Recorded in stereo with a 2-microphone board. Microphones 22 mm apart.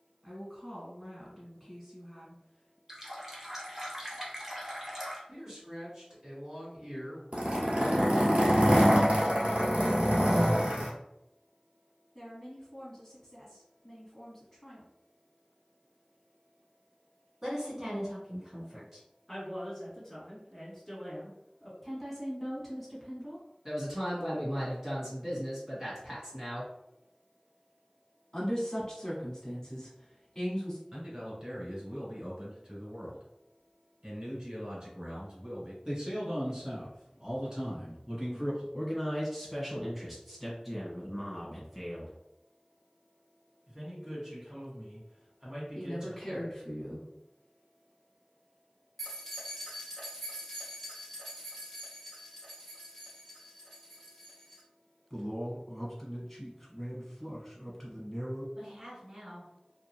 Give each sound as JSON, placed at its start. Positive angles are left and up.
{"t": 0.2, "sound": "a woman speaking", "side_deg": -5, "distance_m": 1.5}
{"t": 2.9, "sound": "a running tap", "side_deg": -15, "distance_m": 0.9}
{"t": 5.3, "sound": "a man speaking", "side_deg": -30, "distance_m": 1.7}
{"t": 7.3, "sound": "a zipper", "side_deg": -65, "distance_m": 1.2}
{"t": 12.2, "sound": "a woman speaking", "side_deg": 20, "distance_m": 1.2}
{"t": 17.4, "sound": "a woman speaking", "side_deg": -25, "distance_m": 1.3}
{"t": 19.3, "sound": "a man speaking", "side_deg": 10, "distance_m": 2.0}
{"t": 21.8, "sound": "a woman speaking", "side_deg": 5, "distance_m": 1.3}
{"t": 23.6, "sound": "a man speaking", "side_deg": -20, "distance_m": 1.6}
{"t": 28.3, "sound": "a woman speaking", "side_deg": 30, "distance_m": 1.1}
{"t": 30.9, "sound": "a man speaking", "side_deg": -45, "distance_m": 1.7}
{"t": 35.9, "sound": "a man speaking", "side_deg": -30, "distance_m": 1.5}
{"t": 38.7, "sound": "a man speaking", "side_deg": -5, "distance_m": 1.3}
{"t": 43.7, "sound": "a man speaking", "side_deg": -30, "distance_m": 1.6}
{"t": 45.8, "sound": "a woman speaking", "side_deg": 20, "distance_m": 1.0}
{"t": 49.0, "sound": "keys jangling", "side_deg": 5, "distance_m": 1.6}
{"t": 55.1, "sound": "a man speaking", "side_deg": 5, "distance_m": 1.2}
{"t": 58.5, "sound": "a woman speaking", "side_deg": -30, "distance_m": 1.6}